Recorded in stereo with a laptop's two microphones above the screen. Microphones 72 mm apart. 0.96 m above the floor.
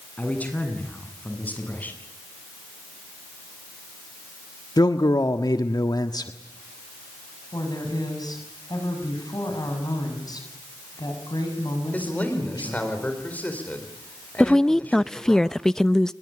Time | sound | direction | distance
0.2 | a man speaking | 20° left (ahead or behind) | 8.5 m
4.8 | a man speaking | 65° left (ahead or behind) | 1.5 m
7.5 | a woman speaking | 65° left (ahead or behind) | 7.5 m
11.9 | a man speaking | 25° left (ahead or behind) | 4.5 m
14.4 | a woman speaking | 5° left (ahead or behind) | 0.7 m